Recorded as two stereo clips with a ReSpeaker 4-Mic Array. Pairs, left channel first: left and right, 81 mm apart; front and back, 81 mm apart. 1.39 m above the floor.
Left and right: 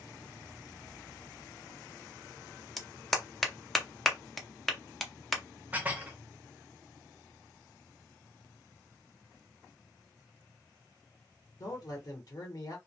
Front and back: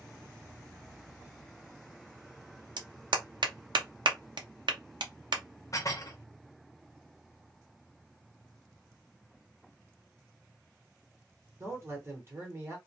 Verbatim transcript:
Don't let them turn me up.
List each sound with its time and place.
2.8 s a clap: straight behind, 0.5 m
5.7 s dishes clattering: 25° right, 0.6 m
11.6 s a man speaking: 125° left, 1.1 m